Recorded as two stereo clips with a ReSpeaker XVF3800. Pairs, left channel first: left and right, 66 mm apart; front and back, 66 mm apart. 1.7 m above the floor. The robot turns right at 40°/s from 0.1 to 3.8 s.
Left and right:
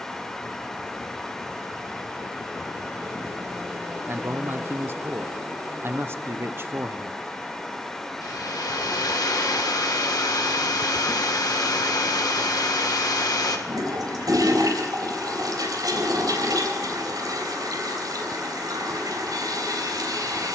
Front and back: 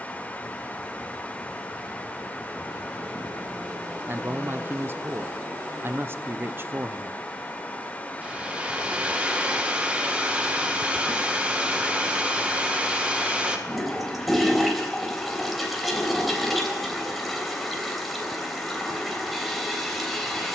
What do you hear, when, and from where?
4.1 s a man speaking: 135° right, 0.6 m
8.2 s a hair dryer: 105° left, 1.8 m
13.7 s a toilet flushing: 90° right, 3 m